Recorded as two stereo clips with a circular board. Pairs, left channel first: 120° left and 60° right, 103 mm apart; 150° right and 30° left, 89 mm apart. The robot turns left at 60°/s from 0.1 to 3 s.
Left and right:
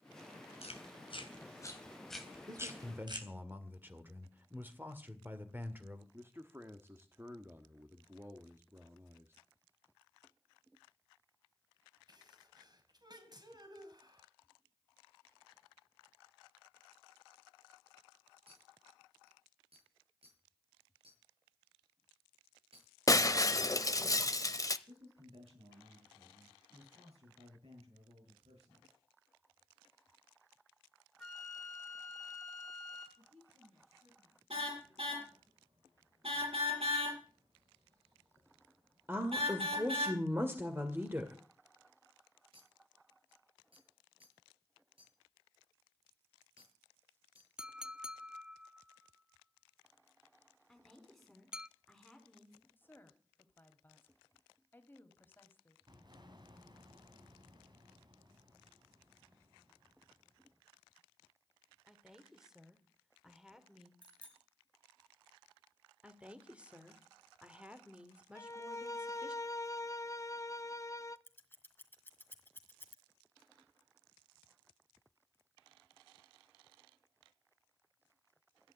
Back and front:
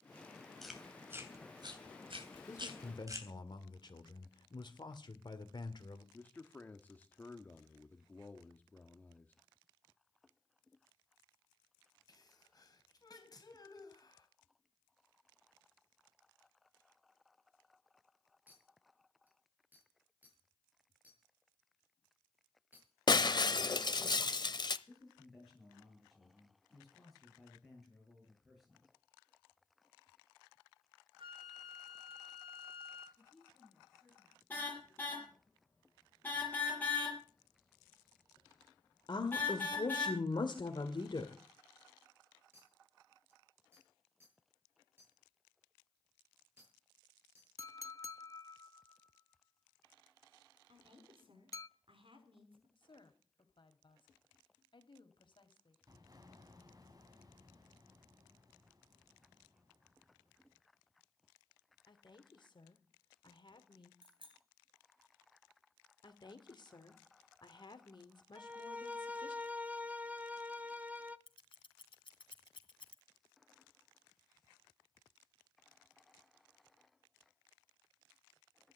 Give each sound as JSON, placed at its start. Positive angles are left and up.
{"t": 0.6, "sound": "chewing", "azimuth_deg": 125, "distance_m": 3.0}
{"t": 2.5, "sound": "a man speaking", "azimuth_deg": -95, "distance_m": 2.0}
{"t": 6.1, "sound": "a man speaking", "azimuth_deg": -100, "distance_m": 1.3}
{"t": 12.1, "sound": "a sneeze", "azimuth_deg": -105, "distance_m": 3.0}
{"t": 18.5, "sound": "a clink", "azimuth_deg": -40, "distance_m": 6.5}
{"t": 23.1, "sound": "breaking glass", "azimuth_deg": 175, "distance_m": 0.9}
{"t": 24.9, "sound": "a man speaking", "azimuth_deg": -60, "distance_m": 9.0}
{"t": 31.2, "sound": "a flute", "azimuth_deg": 30, "distance_m": 5.0}
{"t": 33.2, "sound": "a woman speaking", "azimuth_deg": -60, "distance_m": 7.0}
{"t": 34.5, "sound": "a car horn", "azimuth_deg": -80, "distance_m": 6.0}
{"t": 39.1, "sound": "a woman speaking", "azimuth_deg": -125, "distance_m": 2.0}
{"t": 42.5, "sound": "a clink", "azimuth_deg": -35, "distance_m": 9.5}
{"t": 47.6, "sound": "a clink", "azimuth_deg": -135, "distance_m": 0.6}
{"t": 50.7, "sound": "a woman speaking", "azimuth_deg": 30, "distance_m": 5.5}
{"t": 52.8, "sound": "a woman speaking", "azimuth_deg": -170, "distance_m": 2.5}
{"t": 55.9, "sound": "an explosion", "azimuth_deg": -15, "distance_m": 2.5}
{"t": 61.9, "sound": "a woman speaking", "azimuth_deg": -145, "distance_m": 2.5}
{"t": 64.0, "sound": "a bicycle bell", "azimuth_deg": 40, "distance_m": 3.0}
{"t": 66.0, "sound": "a woman speaking", "azimuth_deg": -135, "distance_m": 2.0}
{"t": 68.3, "sound": "a violin", "azimuth_deg": 90, "distance_m": 0.8}
{"t": 71.3, "sound": "scissors", "azimuth_deg": -170, "distance_m": 2.0}